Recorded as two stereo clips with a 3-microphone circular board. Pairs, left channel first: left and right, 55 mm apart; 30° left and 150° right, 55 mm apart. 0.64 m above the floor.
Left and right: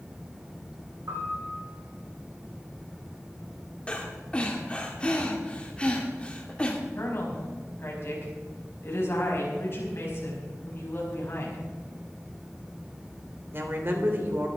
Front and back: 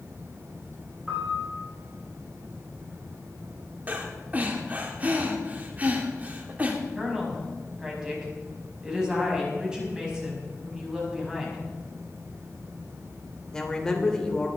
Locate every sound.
1.1 s a piano: 70° right, 7 m
3.9 s breathing: 155° left, 1.9 m
7.0 s a woman speaking: 135° left, 5.5 m
13.5 s a woman speaking: 45° right, 2.5 m